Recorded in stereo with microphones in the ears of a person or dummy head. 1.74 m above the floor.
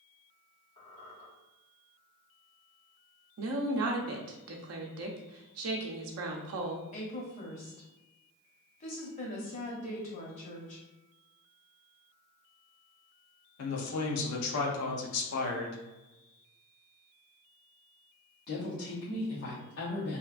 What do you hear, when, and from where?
0.8 s a squeak: 30° left (ahead or behind), 1.4 m
3.4 s a woman speaking: 70° right (ahead or behind), 0.5 m
6.9 s a woman speaking: 40° left (ahead or behind), 0.7 m
13.6 s a man speaking: 85° left, 0.7 m
18.5 s a woman speaking: 65° left (ahead or behind), 0.8 m